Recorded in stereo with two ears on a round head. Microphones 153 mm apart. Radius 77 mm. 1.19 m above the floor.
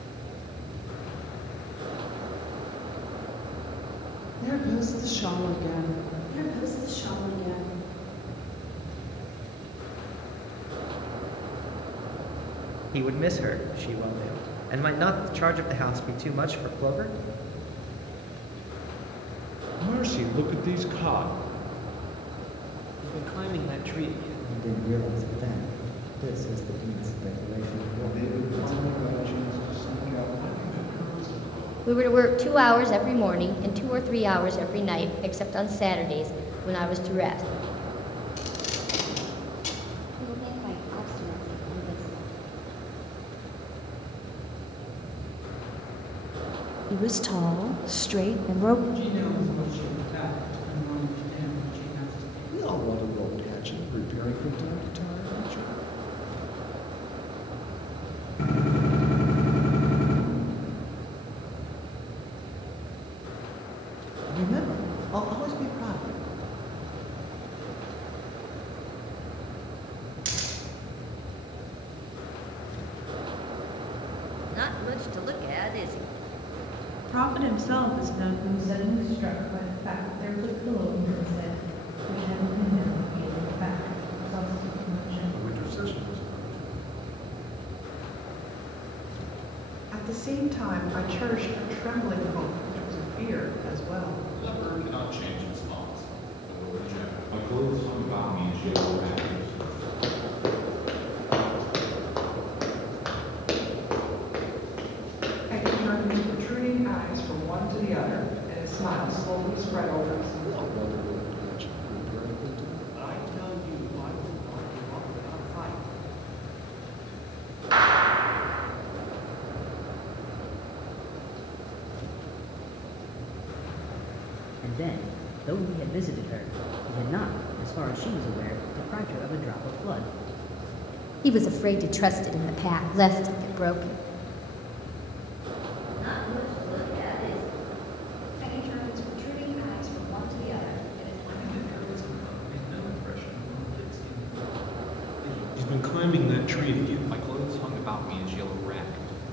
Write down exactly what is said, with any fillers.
There goes the shawl again. There goes the shawl again. He would miss her, she well knew. And might not the charge of the house be too much for Clover? Mercy, look at these cod. We've been climbing that tree. I didn't realize it then. This is the Dean's speculation. We were to work two hours every morning and two or three hours every night, except on Saturdays when I was to rest. He was tall, straight, and rope. We all want a rope hatching, repairing from time to time, don't you? Remember, I'll always be proud of you. Not much to look at, is he? Prophet himself is known to be suddenly struck by the fact that there was a pillow under his head, which had been known to be in fact exhausted much. A winter session was about. At the same time, I cherished a trembling hope, which was a fear as well. The leper cannot change his thoughts. Go with Jack. My clothes hung about me as yet all that. One to the other, and a smile slowly spread over his face. I tell you, I will not give up without a fight. And then, though he had visited her, he had not, as far as she was aware, deprived her of a drop of blood. He was afraid to trust it in the path, lest it get broken. Climbing that tree again. My clothes hung about me as yellow rack.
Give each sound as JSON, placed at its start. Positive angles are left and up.
{"t": 4.4, "sound": "a woman speaking", "side_deg": 20, "distance_m": 1.4}
{"t": 6.3, "sound": "a woman speaking", "side_deg": 70, "distance_m": 2.5}
{"t": 12.9, "sound": "a man speaking", "side_deg": -65, "distance_m": 0.8}
{"t": 19.8, "sound": "a man speaking", "side_deg": -50, "distance_m": 0.9}
{"t": 23.0, "sound": "a man speaking", "side_deg": -10, "distance_m": 1.0}
{"t": 24.4, "sound": "a man speaking", "side_deg": -20, "distance_m": 1.4}
{"t": 27.9, "sound": "a man speaking", "side_deg": 50, "distance_m": 2.0}
{"t": 30.4, "sound": "a man speaking", "side_deg": 40, "distance_m": 4.5}
{"t": 31.9, "sound": "a woman speaking", "side_deg": 0, "distance_m": 0.7}
{"t": 38.4, "sound": "tape being pulled", "side_deg": 45, "distance_m": 1.3}
{"t": 40.2, "sound": "a woman speaking", "side_deg": -25, "distance_m": 0.7}
{"t": 46.9, "sound": "a woman speaking", "side_deg": 5, "distance_m": 0.5}
{"t": 49.0, "sound": "a woman speaking", "side_deg": 80, "distance_m": 2.5}
{"t": 52.5, "sound": "a man speaking", "side_deg": 40, "distance_m": 1.0}
{"t": 58.4, "sound": "a gunshot", "side_deg": 75, "distance_m": 4.5}
{"t": 64.3, "sound": "a man speaking", "side_deg": 0, "distance_m": 0.7}
{"t": 70.2, "sound": "a camera shutter", "side_deg": -75, "distance_m": 2.5}
{"t": 74.5, "sound": "a woman speaking", "side_deg": -55, "distance_m": 0.7}
{"t": 77.0, "sound": "a woman speaking", "side_deg": -85, "distance_m": 1.2}
{"t": 78.4, "sound": "a woman speaking", "side_deg": -30, "distance_m": 1.9}
{"t": 85.3, "sound": "a man speaking", "side_deg": -70, "distance_m": 1.9}
{"t": 89.9, "sound": "a woman speaking", "side_deg": -5, "distance_m": 2.5}
{"t": 94.4, "sound": "a man speaking", "side_deg": 65, "distance_m": 3.5}
{"t": 97.3, "sound": "a man speaking", "side_deg": -50, "distance_m": 1.5}
{"t": 98.8, "sound": "running footsteps", "side_deg": 50, "distance_m": 2.5}
{"t": 105.5, "sound": "a woman speaking", "side_deg": 10, "distance_m": 3.5}
{"t": 110.4, "sound": "a man speaking", "side_deg": -35, "distance_m": 1.0}
{"t": 112.9, "sound": "a man speaking", "side_deg": -5, "distance_m": 2.0}
{"t": 117.7, "sound": "a gunshot", "side_deg": -25, "distance_m": 0.5}
{"t": 124.6, "sound": "a man speaking", "side_deg": 15, "distance_m": 0.5}
{"t": 131.2, "sound": "a woman speaking", "side_deg": 20, "distance_m": 0.6}
{"t": 136.0, "sound": "a woman speaking", "side_deg": -60, "distance_m": 3.0}
{"t": 138.4, "sound": "a woman speaking", "side_deg": 60, "distance_m": 4.5}
{"t": 141.2, "sound": "a man speaking", "side_deg": -70, "distance_m": 3.0}
{"t": 145.6, "sound": "a man speaking", "side_deg": 70, "distance_m": 1.4}
{"t": 147.1, "sound": "a man speaking", "side_deg": -5, "distance_m": 1.5}